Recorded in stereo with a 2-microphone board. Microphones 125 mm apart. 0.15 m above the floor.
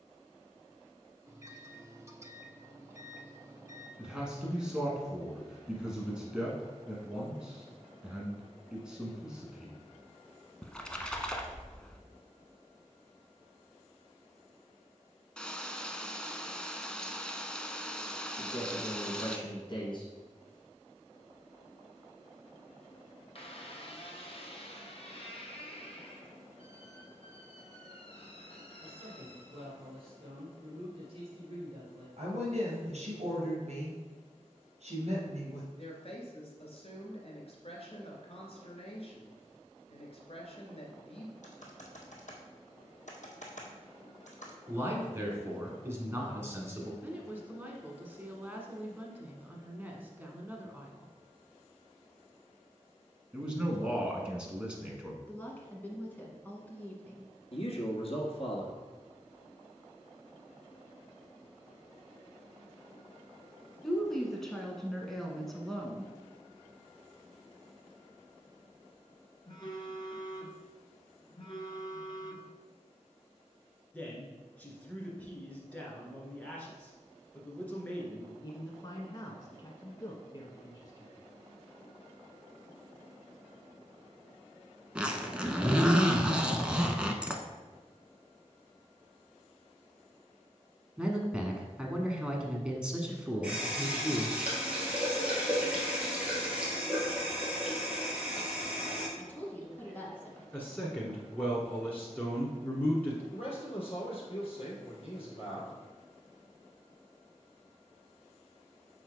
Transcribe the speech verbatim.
It has to be sought for because of its depth at once and its simplicity. It definitely brightens days. A second well-polished stone removed a tasty ring dumpling. I went in and she ordered me. She met me with Their faces assumed an expression of consternation, an expression that deep. Life, therefore, is not sensible. Then it was delightful to see a lazuli bunting on her nest down another aisle. There was no law against listening to him. Luck had been with him all the evening. The usual result followed. Do leave the child and her ailments alone. Then she threw the peas down among the ashes, but the little maiden, even the fine house the captain built very interested her. When I look back, I wonder how I can have been such a fool as to take you. I told you to put it up, Zephyr. A second well-polished stone removed it. The rest of us always feel safe when he's about.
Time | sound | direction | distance
1.3 | a microwave | 20° right (ahead or behind) | 0.9 m
4.0 | a man speaking | 5° right (ahead or behind) | 1.4 m
10.6 | a splash | 10° left (ahead or behind) | 0.8 m
15.4 | frying | 10° left (ahead or behind) | 0.5 m
18.4 | a man speaking | 40° left (ahead or behind) | 1.8 m
23.4 | a squeak | 50° left (ahead or behind) | 1.1 m
28.8 | a man speaking | 50° right (ahead or behind) | 3 m
32.2 | a woman speaking | 60° right (ahead or behind) | 3.5 m
35.8 | a woman speaking | 50° left (ahead or behind) | 2 m
41.4 | typing on a keyboard | 80° left | 1.6 m
44.7 | a man speaking | 20° right (ahead or behind) | 1.7 m
47.0 | a woman speaking | 15° right (ahead or behind) | 1.2 m
53.3 | a man speaking | 10° right (ahead or behind) | 1.4 m
55.3 | a woman speaking | 15° left (ahead or behind) | 1.2 m
57.5 | a man speaking | 50° left (ahead or behind) | 1.7 m
63.8 | a woman speaking | 5° left (ahead or behind) | 1.1 m
69.5 | a phone buzzing | 40° left (ahead or behind) | 1.4 m
73.9 | a man speaking | 10° left (ahead or behind) | 2 m
78.4 | a man speaking | 35° left (ahead or behind) | 1.2 m
85.0 | a zipper | 10° right (ahead or behind) | 0.7 m
91.0 | a man speaking | 5° right (ahead or behind) | 1.0 m
93.4 | a running tap | 10° right (ahead or behind) | 2 m
99.2 | a woman speaking | 15° left (ahead or behind) | 1.7 m
100.5 | a man speaking | 15° left (ahead or behind) | 1.2 m
103.3 | a man speaking | 50° left (ahead or behind) | 3 m